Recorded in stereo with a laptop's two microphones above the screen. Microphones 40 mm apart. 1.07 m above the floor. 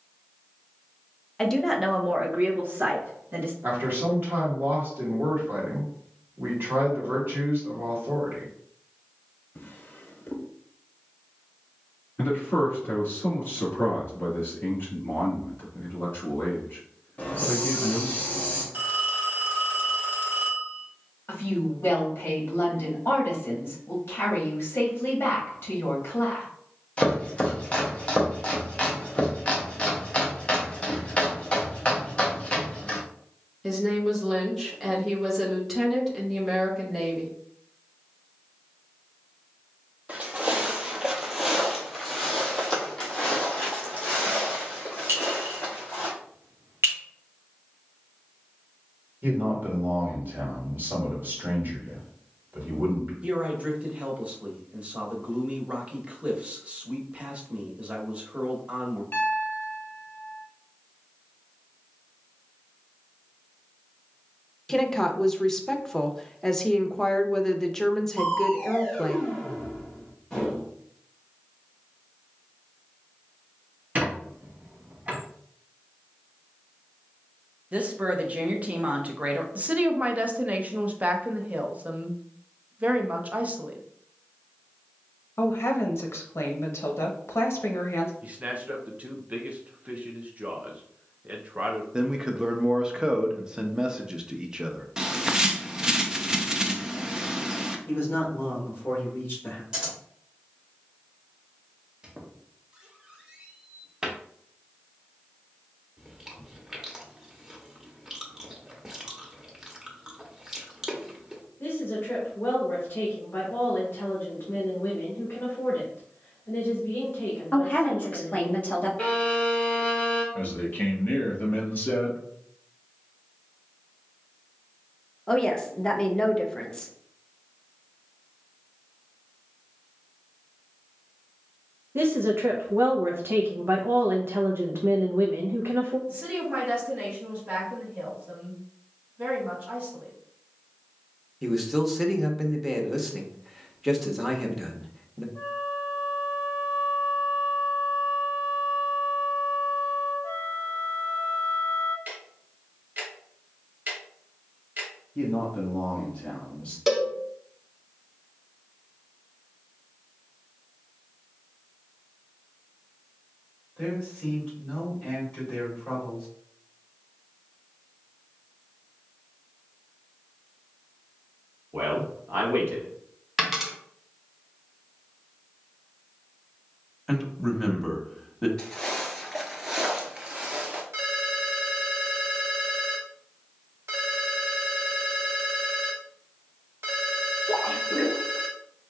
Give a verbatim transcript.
I do not know a more agreeable sight than to After some time lost in word fighting, we tried the virtues of authority. And at first I was somewhat surprised by this ancient monument of an intellectual age, but I gave no... A few well-paid London artisans will carry you safely back to your class. His name was Lynch, and he was a lieutenant in the American Navy. He had not been long in town and was somewhat of a stranger yet, but he wouldn't be. Here I drifted helplessly and saw the gloomy rocky cliffs sweep past me as I was hurled onward. Kennicott was respectful as he inquired whether the Germans had good airplanes. This spurred the junior team on to greater... The city of my destination was back in the hills and very much isolated. Oh, heavens, exclaimed Matilda, clasping her hands. He snatched up the two biggest fish in his jaws and trotted... Then we could learn Morse code and send messages to each other. He was not long before he reached the house. This is a trip well worth taking by all intelligent men and women who can afford it, and it is being taken by... Oh, heavens, exclaimed Matilda. As they came near, the men said, "Oh yes, that made no difference." This is a trip well worth taking by all intelligent men and women who can afford... The city of my destination was back in the hills and very much isolated. He was still sitting up in the bed listening, just as I have done. The He had not been long in town and was... There seemed no end to their troubles. Well, I waited. And remember that...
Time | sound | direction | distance
1.4 | a woman speaking | 15° left (ahead or behind) | 0.6 m
3.6 | a man speaking | 55° right (ahead or behind) | 1.4 m
9.6 | a drawer | 50° left (ahead or behind) | 0.7 m
12.2 | a man speaking | 65° left (ahead or behind) | 1.7 m
17.2 | a hiss | 35° left (ahead or behind) | 0.8 m
18.7 | a phone ringing | 45° right (ahead or behind) | 1.2 m
21.3 | a woman speaking | 60° left (ahead or behind) | 1.1 m
27.0 | chopping | 30° left (ahead or behind) | 0.7 m
33.6 | a woman speaking | centre (ahead or behind) | 0.8 m
40.1 | footsteps | 35° right (ahead or behind) | 1.2 m
45.1 | a clink | 70° right (ahead or behind) | 0.8 m
49.2 | a man speaking | 50° right (ahead or behind) | 1.6 m
53.2 | a man speaking | 35° right (ahead or behind) | 1.0 m
59.1 | a piano | 40° left (ahead or behind) | 0.6 m
64.7 | a woman speaking | 10° left (ahead or behind) | 0.6 m
68.2 | crushing | 15° left (ahead or behind) | 1.1 m
74.0 | a squeak | 35° right (ahead or behind) | 1.1 m
77.7 | a woman speaking | 35° right (ahead or behind) | 0.6 m
79.5 | a woman speaking | 40° right (ahead or behind) | 0.6 m
85.4 | a woman speaking | 80° left | 0.8 m
88.2 | a man speaking | 35° right (ahead or behind) | 0.6 m
91.9 | a man speaking | 20° right (ahead or behind) | 0.6 m
95.0 | a bird | 15° right (ahead or behind) | 0.5 m
97.9 | a man speaking | 55° left (ahead or behind) | 1.1 m
99.7 | scissors | 15° right (ahead or behind) | 1.8 m
102.0 | a squeak | 15° right (ahead or behind) | 0.6 m
104.0 | a cupboard door | 20° right (ahead or behind) | 0.8 m
106.0 | chewing | 15° right (ahead or behind) | 1.1 m
111.6 | a woman speaking | 60° left (ahead or behind) | 0.9 m
117.5 | a woman speaking | 40° left (ahead or behind) | 0.9 m
119.0 | a violin | 30° left (ahead or behind) | 0.6 m
120.3 | a man speaking | 45° left (ahead or behind) | 0.7 m
125.3 | a woman speaking | 20° left (ahead or behind) | 0.5 m
131.9 | a woman speaking | 65° right (ahead or behind) | 0.5 m
136.1 | a woman speaking | 30° right (ahead or behind) | 1.7 m
141.4 | a man speaking | 5° right (ahead or behind) | 0.8 m
145.3 | a flute | 25° left (ahead or behind) | 1.1 m
150.2 | a flute | 60° left (ahead or behind) | 0.9 m
152.1 | ticking | 40° right (ahead or behind) | 0.8 m
155.2 | a man speaking | 25° left (ahead or behind) | 0.7 m
156.9 | a cowbell | 5° right (ahead or behind) | 0.7 m
163.8 | a man speaking | 30° left (ahead or behind) | 2 m
171.7 | a man speaking | 75° right (ahead or behind) | 1.2 m
173.4 | a dropped coin | 5° right (ahead or behind) | 0.7 m
177.1 | a man speaking | centre (ahead or behind) | 1.0 m
178.6 | footsteps | 20° left (ahead or behind) | 1.1 m
180.9 | a ringtone | 75° right (ahead or behind) | 1.4 m
187.5 | a splash | 75° left (ahead or behind) | 0.8 m